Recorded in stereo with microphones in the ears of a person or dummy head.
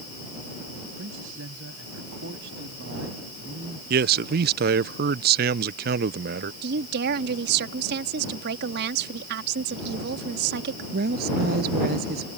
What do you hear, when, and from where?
1.0 s a man speaking: 80° right; by 3.8 s 55° right (ahead or behind)
3.9 s a man speaking: 55° right (ahead or behind)
6.6 s a woman speaking: 60° right (ahead or behind)
10.9 s a woman speaking: 55° right (ahead or behind)